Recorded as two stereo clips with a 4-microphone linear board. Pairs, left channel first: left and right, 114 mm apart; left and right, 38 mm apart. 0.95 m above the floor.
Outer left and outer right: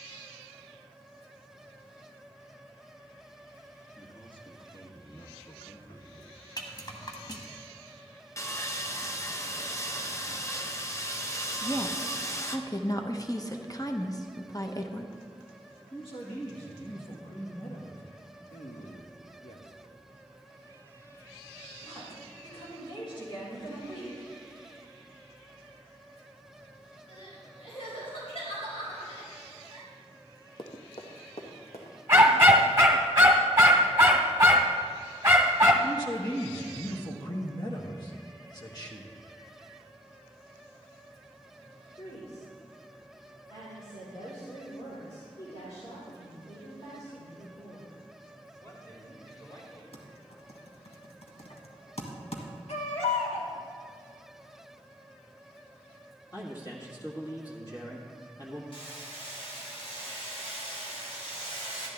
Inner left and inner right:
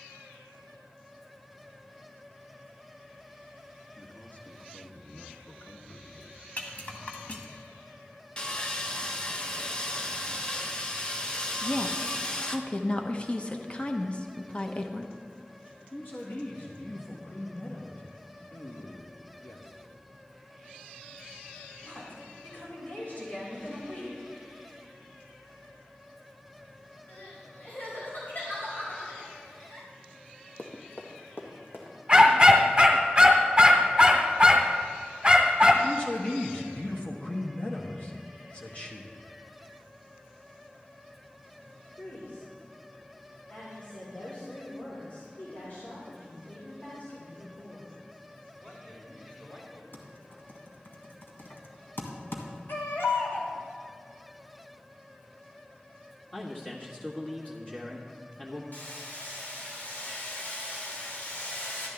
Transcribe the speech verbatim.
Yes, I could not refuse such kindness, replied Edward. Two sardines and you for Green Meadow. Mm, yes. What? Become engaged again within a week? Two sardines and beautiful Green Meadows, said she. I understand she still believes in Jerry and will...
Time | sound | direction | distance
4.0 | a man speaking | 50° left (ahead or behind) | 1.5 m
6.6 | a rattle | 40° left (ahead or behind) | 1.2 m
8.4 | sawing | 25° left (ahead or behind) | 0.8 m
11.6 | a woman speaking | 30° left (ahead or behind) | 0.8 m
15.9 | a man speaking | 60° left (ahead or behind) | 1.9 m
18.5 | a man speaking | 75° left (ahead or behind) | 1.4 m
21.8 | a woman speaking | 50° left (ahead or behind) | 4 m
27.1 | crying | 60° left (ahead or behind) | 5 m
30.6 | running footsteps | 45° left (ahead or behind) | 1.5 m
32.1 | a dog barking | 20° right (ahead or behind) | 1.3 m
35.8 | a man speaking | 35° left (ahead or behind) | 1.1 m
42.0 | a woman speaking | 65° left (ahead or behind) | 3 m
48.6 | a man speaking | 30° left (ahead or behind) | 3.5 m
49.9 | typing on a keyboard | 65° left (ahead or behind) | 1.8 m
52.7 | a baby crying | 80° left | 2.0 m
56.3 | a man speaking | 40° left (ahead or behind) | 1.6 m
58.7 | hammering | 50° left (ahead or behind) | 2 m